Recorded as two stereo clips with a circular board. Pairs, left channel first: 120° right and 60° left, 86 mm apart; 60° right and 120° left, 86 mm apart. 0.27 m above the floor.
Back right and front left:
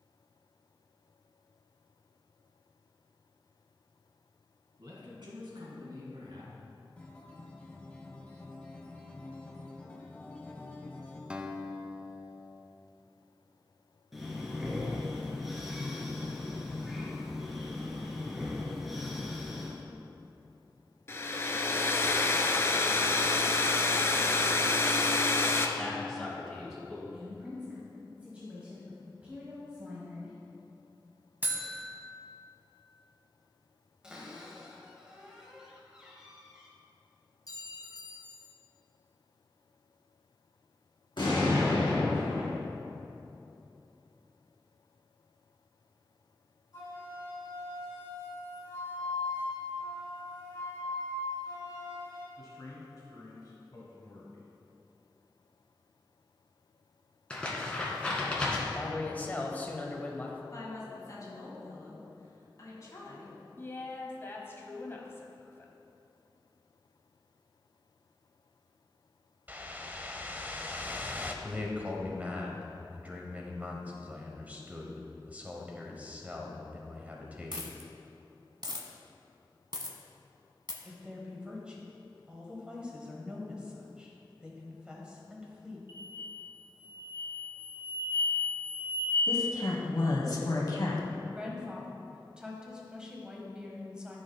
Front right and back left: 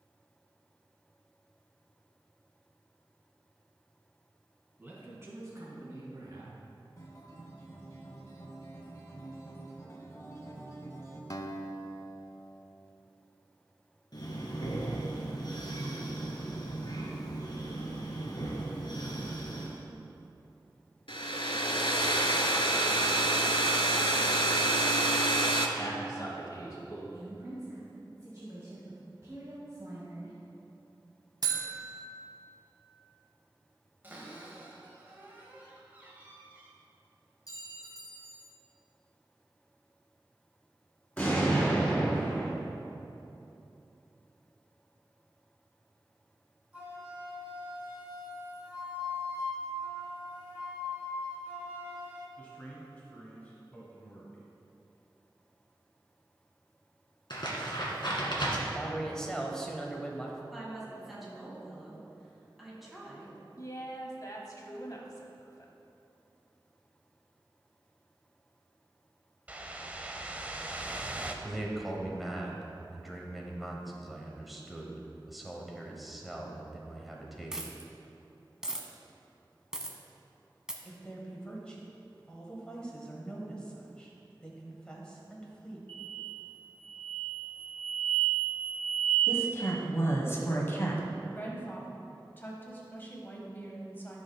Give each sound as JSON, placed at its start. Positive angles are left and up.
{"t": 4.8, "sound": "a man speaking", "azimuth_deg": 55, "distance_m": 2.0}
{"t": 7.0, "sound": "a guitar", "azimuth_deg": -55, "distance_m": 1.3}
{"t": 11.3, "sound": "a guitar", "azimuth_deg": -15, "distance_m": 0.5}
{"t": 14.1, "sound": "breathing", "azimuth_deg": -25, "distance_m": 1.4}
{"t": 21.1, "sound": "a hair dryer", "azimuth_deg": -60, "distance_m": 0.6}
{"t": 25.8, "sound": "a man speaking", "azimuth_deg": -30, "distance_m": 2.5}
{"t": 27.1, "sound": "a woman speaking", "azimuth_deg": 125, "distance_m": 1.4}
{"t": 31.4, "sound": "a buzzer", "azimuth_deg": 125, "distance_m": 1.0}
{"t": 34.0, "sound": "a cupboard door", "azimuth_deg": 125, "distance_m": 1.4}
{"t": 37.5, "sound": "a clink", "azimuth_deg": -90, "distance_m": 1.4}
{"t": 41.2, "sound": "an explosion", "azimuth_deg": -135, "distance_m": 2.5}
{"t": 46.7, "sound": "a flute", "azimuth_deg": -170, "distance_m": 2.5}
{"t": 52.4, "sound": "a man speaking", "azimuth_deg": -125, "distance_m": 1.4}
{"t": 57.3, "sound": "tearing paper", "azimuth_deg": -45, "distance_m": 1.7}
{"t": 58.7, "sound": "a man speaking", "azimuth_deg": -130, "distance_m": 0.9}
{"t": 60.5, "sound": "a woman speaking", "azimuth_deg": -155, "distance_m": 2.5}
{"t": 63.6, "sound": "a woman speaking", "azimuth_deg": -70, "distance_m": 1.3}
{"t": 69.5, "sound": "a whoosh", "azimuth_deg": 85, "distance_m": 0.6}
{"t": 71.4, "sound": "a man speaking", "azimuth_deg": 30, "distance_m": 1.1}
{"t": 77.5, "sound": "a dropped coin", "azimuth_deg": 35, "distance_m": 0.9}
{"t": 80.8, "sound": "a woman speaking", "azimuth_deg": 0, "distance_m": 1.3}
{"t": 85.9, "sound": "an explosion", "azimuth_deg": 120, "distance_m": 3.0}
{"t": 89.3, "sound": "a woman speaking", "azimuth_deg": -110, "distance_m": 1.5}
{"t": 91.3, "sound": "a woman speaking", "azimuth_deg": -15, "distance_m": 1.4}